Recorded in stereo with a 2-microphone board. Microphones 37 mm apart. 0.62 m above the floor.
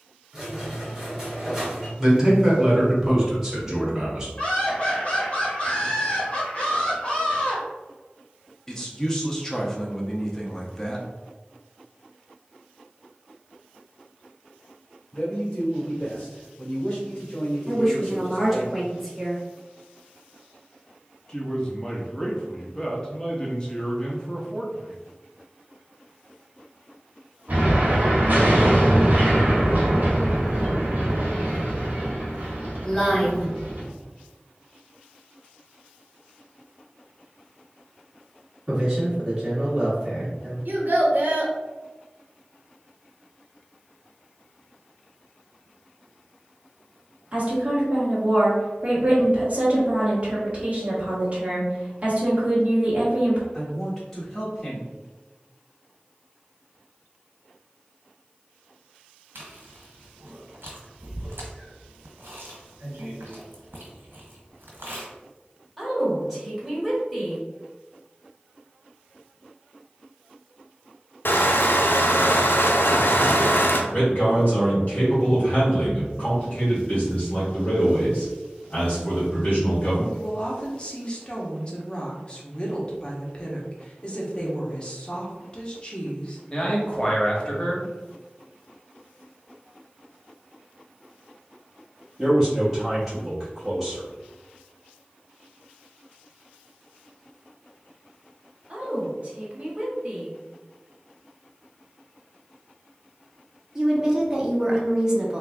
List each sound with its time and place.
0.3 s a squeak: 15° right (ahead or behind), 1.4 m
2.0 s a man speaking: 15° right (ahead or behind), 1.6 m
4.4 s laughter: 30° left (ahead or behind), 1.6 m
8.7 s a man speaking: 10° left (ahead or behind), 0.7 m
15.1 s a man speaking: 30° left (ahead or behind), 1.9 m
17.7 s a woman speaking: 5° right (ahead or behind), 1.2 m
21.3 s a man speaking: 20° left (ahead or behind), 0.7 m
27.5 s an explosion: 55° right (ahead or behind), 1.3 m
32.8 s a woman speaking: 10° left (ahead or behind), 1.2 m
38.7 s a man speaking: 15° right (ahead or behind), 1.2 m
40.6 s a child speaking: 60° right (ahead or behind), 1.2 m
47.3 s a woman speaking: 40° right (ahead or behind), 1.3 m
53.5 s a man speaking: 10° left (ahead or behind), 1.4 m
59.4 s chewing: 80° right, 1.5 m
65.8 s a woman speaking: 5° right (ahead or behind), 1.9 m
71.2 s crushing: 80° left, 0.5 m
73.9 s a man speaking: 40° left (ahead or behind), 1.5 m
80.1 s a woman speaking: 25° left (ahead or behind), 0.9 m
86.5 s a man speaking: 25° left (ahead or behind), 1.0 m
92.2 s a man speaking: 5° right (ahead or behind), 1.4 m
98.7 s a woman speaking: 35° right (ahead or behind), 1.5 m
103.8 s a woman speaking: 20° right (ahead or behind), 1.0 m